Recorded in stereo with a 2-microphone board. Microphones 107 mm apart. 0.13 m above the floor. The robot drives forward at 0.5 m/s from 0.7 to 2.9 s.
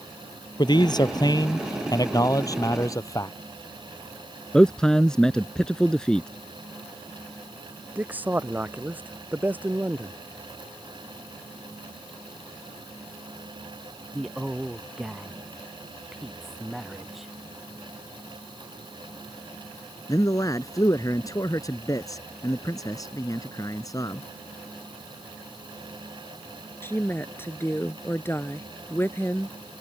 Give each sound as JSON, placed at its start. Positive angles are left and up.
{"t": 0.6, "sound": "a man speaking", "side_deg": 40}
{"t": 4.5, "sound": "a man speaking", "side_deg": 5}
{"t": 8.0, "sound": "a man speaking", "side_deg": -15}
{"t": 14.1, "sound": "a man speaking", "side_deg": 0}
{"t": 20.1, "sound": "a man speaking", "side_deg": 35}
{"t": 26.8, "sound": "a woman speaking", "side_deg": 20}